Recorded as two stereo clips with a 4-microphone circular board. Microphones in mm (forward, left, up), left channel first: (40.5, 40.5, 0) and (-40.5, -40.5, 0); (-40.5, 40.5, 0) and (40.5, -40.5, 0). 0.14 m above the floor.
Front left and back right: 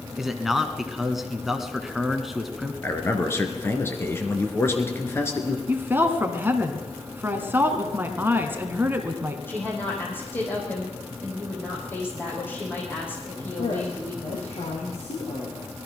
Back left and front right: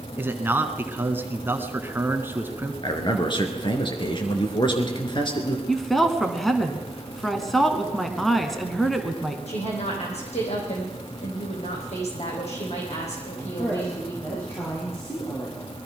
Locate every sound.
0.2 s a man speaking: 50° right, 1.1 m
2.8 s a man speaking: 105° left, 1.9 m
5.7 s a woman speaking: 135° right, 1.3 m
9.5 s a woman speaking: 115° left, 5.5 m
13.4 s a woman speaking: 65° left, 3 m